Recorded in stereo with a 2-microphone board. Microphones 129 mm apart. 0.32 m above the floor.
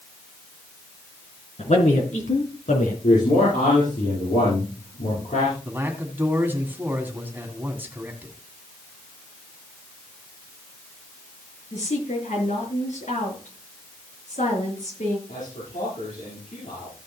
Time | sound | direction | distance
1.6 | a man speaking | 60° left (ahead or behind) | 3.5 m
3.0 | a man speaking | 80° left | 7 m
5.7 | a man speaking | 15° right (ahead or behind) | 2.5 m
11.7 | a woman speaking | 70° left (ahead or behind) | 5 m
15.3 | a man speaking | 80° left | 6.5 m